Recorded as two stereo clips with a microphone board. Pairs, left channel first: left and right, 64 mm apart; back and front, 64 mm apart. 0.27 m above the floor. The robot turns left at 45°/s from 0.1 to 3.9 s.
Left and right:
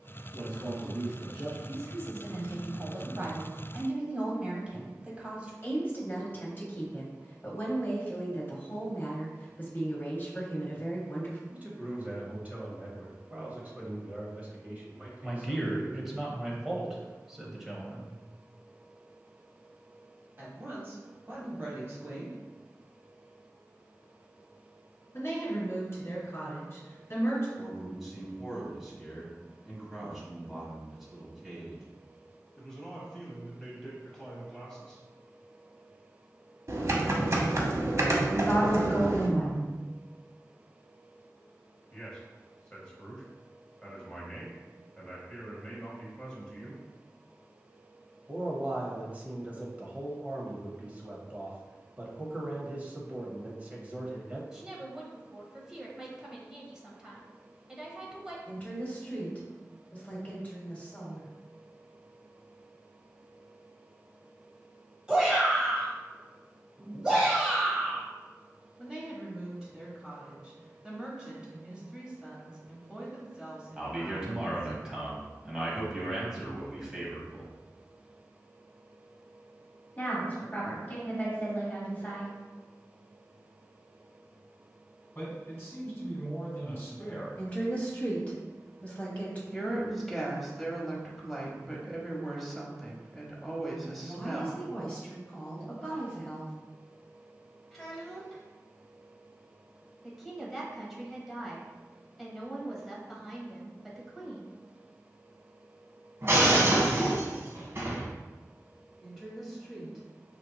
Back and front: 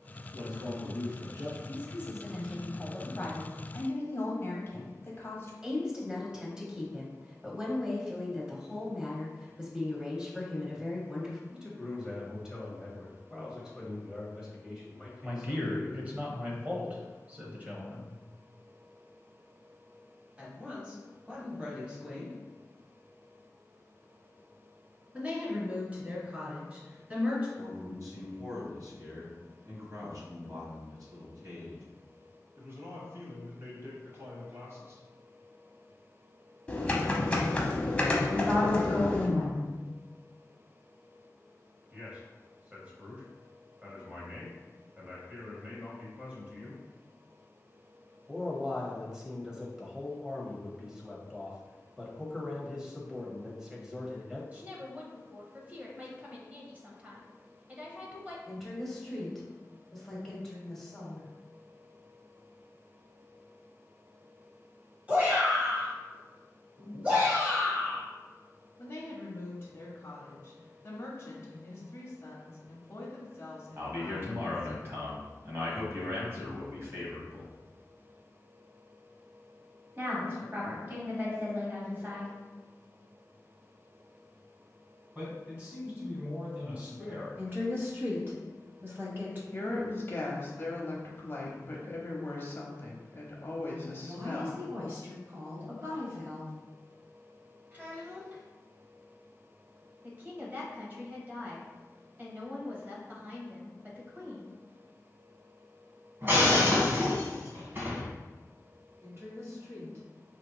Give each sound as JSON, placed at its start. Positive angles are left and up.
{"t": 0.3, "sound": "a man speaking", "azimuth_deg": 85, "distance_m": 1.9}
{"t": 1.7, "sound": "a woman speaking", "azimuth_deg": -50, "distance_m": 1.2}
{"t": 5.6, "sound": "a woman speaking", "azimuth_deg": 70, "distance_m": 1.2}
{"t": 11.5, "sound": "a man speaking", "azimuth_deg": -60, "distance_m": 1.3}
{"t": 15.2, "sound": "a man speaking", "azimuth_deg": -10, "distance_m": 1.0}
{"t": 20.4, "sound": "a woman speaking", "azimuth_deg": -65, "distance_m": 1.5}
{"t": 25.1, "sound": "a woman speaking", "azimuth_deg": 60, "distance_m": 2.0}
{"t": 27.6, "sound": "a man speaking", "azimuth_deg": -5, "distance_m": 1.8}
{"t": 32.6, "sound": "a man speaking", "azimuth_deg": 15, "distance_m": 1.5}
{"t": 36.7, "sound": "typing on a keyboard", "azimuth_deg": -110, "distance_m": 0.8}
{"t": 38.3, "sound": "a woman speaking", "azimuth_deg": 30, "distance_m": 1.8}
{"t": 41.9, "sound": "a man speaking", "azimuth_deg": 35, "distance_m": 1.4}
{"t": 48.3, "sound": "a man speaking", "azimuth_deg": -65, "distance_m": 1.0}
{"t": 54.5, "sound": "a woman speaking", "azimuth_deg": -20, "distance_m": 1.0}
{"t": 58.5, "sound": "a woman speaking", "azimuth_deg": 100, "distance_m": 1.4}
{"t": 65.1, "sound": "a shout", "azimuth_deg": -30, "distance_m": 1.1}
{"t": 68.8, "sound": "a woman speaking", "azimuth_deg": -170, "distance_m": 1.0}
{"t": 73.8, "sound": "a man speaking", "azimuth_deg": -15, "distance_m": 1.4}
{"t": 80.0, "sound": "a woman speaking", "azimuth_deg": 40, "distance_m": 1.7}
{"t": 85.2, "sound": "a man speaking", "azimuth_deg": 55, "distance_m": 2.0}
{"t": 87.4, "sound": "a woman speaking", "azimuth_deg": 35, "distance_m": 1.4}
{"t": 89.5, "sound": "a woman speaking", "azimuth_deg": 180, "distance_m": 1.0}
{"t": 94.0, "sound": "a woman speaking", "azimuth_deg": 15, "distance_m": 1.4}
{"t": 97.7, "sound": "a child speaking", "azimuth_deg": 10, "distance_m": 1.2}
{"t": 100.0, "sound": "a woman speaking", "azimuth_deg": 0, "distance_m": 1.2}
{"t": 106.2, "sound": "breaking glass", "azimuth_deg": -50, "distance_m": 1.3}
{"t": 109.0, "sound": "a woman speaking", "azimuth_deg": 5, "distance_m": 1.9}